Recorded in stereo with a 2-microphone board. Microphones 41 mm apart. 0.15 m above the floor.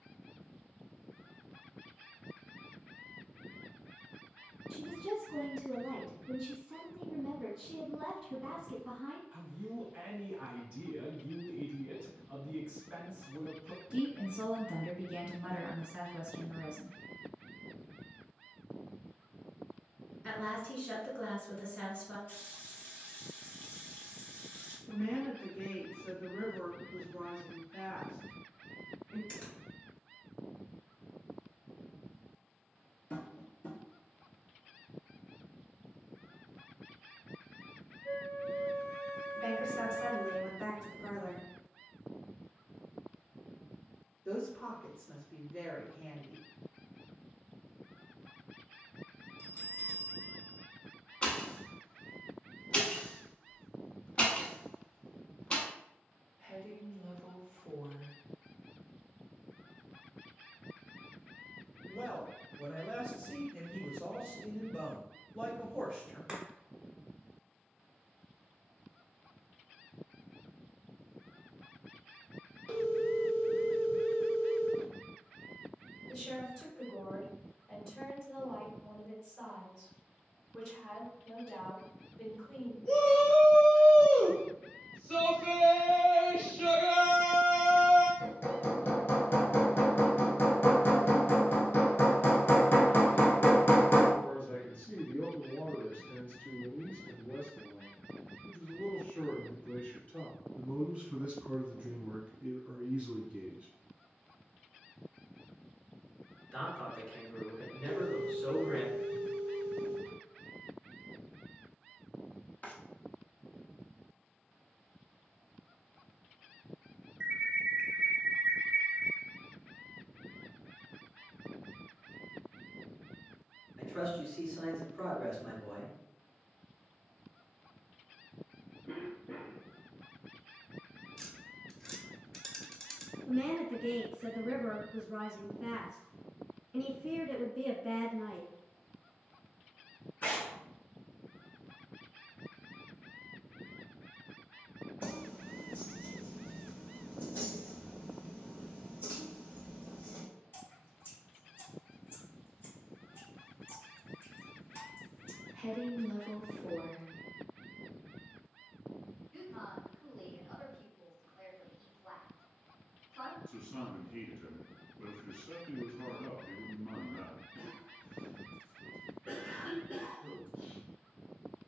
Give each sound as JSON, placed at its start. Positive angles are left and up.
{"t": 4.7, "sound": "a woman speaking", "side_deg": 0, "distance_m": 1.6}
{"t": 9.3, "sound": "a man speaking", "side_deg": -20, "distance_m": 1.3}
{"t": 13.9, "sound": "a woman speaking", "side_deg": -20, "distance_m": 1.3}
{"t": 20.2, "sound": "a woman speaking", "side_deg": 30, "distance_m": 1.3}
{"t": 22.3, "sound": "a running tap", "side_deg": 50, "distance_m": 1.4}
{"t": 24.9, "sound": "a woman speaking", "side_deg": 35, "distance_m": 1.3}
{"t": 29.3, "sound": "a finger snap", "side_deg": 30, "distance_m": 1.8}
{"t": 33.1, "sound": "tapping", "side_deg": 40, "distance_m": 0.9}
{"t": 38.0, "sound": "a flute", "side_deg": 65, "distance_m": 0.7}
{"t": 39.4, "sound": "a woman speaking", "side_deg": 15, "distance_m": 2.0}
{"t": 44.2, "sound": "a woman speaking", "side_deg": 35, "distance_m": 1.9}
{"t": 49.4, "sound": "a bell", "side_deg": 70, "distance_m": 0.7}
{"t": 51.2, "sound": "a pop", "side_deg": 25, "distance_m": 0.6}
{"t": 56.4, "sound": "a woman speaking", "side_deg": 50, "distance_m": 2.0}
{"t": 61.9, "sound": "a man speaking", "side_deg": 20, "distance_m": 1.6}
{"t": 66.3, "sound": "chopping", "side_deg": -15, "distance_m": 0.9}
{"t": 72.7, "sound": "a phone ringing", "side_deg": 55, "distance_m": 1.4}
{"t": 76.1, "sound": "a woman speaking", "side_deg": 20, "distance_m": 1.9}
{"t": 82.8, "sound": "a shout", "side_deg": 20, "distance_m": 1.4}
{"t": 88.2, "sound": "hammering", "side_deg": 60, "distance_m": 0.5}
{"t": 94.2, "sound": "a man speaking", "side_deg": 45, "distance_m": 1.5}
{"t": 100.6, "sound": "a man speaking", "side_deg": -30, "distance_m": 1.2}
{"t": 106.5, "sound": "a man speaking", "side_deg": 25, "distance_m": 1.5}
{"t": 107.8, "sound": "a phone ringing", "side_deg": 50, "distance_m": 2.0}
{"t": 112.6, "sound": "a drawer", "side_deg": 40, "distance_m": 0.6}
{"t": 117.2, "sound": "an alarm", "side_deg": -20, "distance_m": 1.0}
{"t": 123.8, "sound": "a man speaking", "side_deg": 15, "distance_m": 1.9}
{"t": 128.9, "sound": "a cough", "side_deg": 30, "distance_m": 1.6}
{"t": 131.2, "sound": "tapping", "side_deg": 10, "distance_m": 0.6}
{"t": 133.3, "sound": "a woman speaking", "side_deg": -5, "distance_m": 1.4}
{"t": 140.2, "sound": "tearing paper", "side_deg": 45, "distance_m": 0.8}
{"t": 145.0, "sound": "keys jangling", "side_deg": 55, "distance_m": 1.8}
{"t": 150.5, "sound": "dripping", "side_deg": 60, "distance_m": 1.9}
{"t": 155.5, "sound": "a woman speaking", "side_deg": -5, "distance_m": 1.1}
{"t": 159.3, "sound": "a woman speaking", "side_deg": 10, "distance_m": 1.1}
{"t": 163.5, "sound": "a man speaking", "side_deg": 25, "distance_m": 1.5}
{"t": 167.6, "sound": "a cough", "side_deg": 40, "distance_m": 2.0}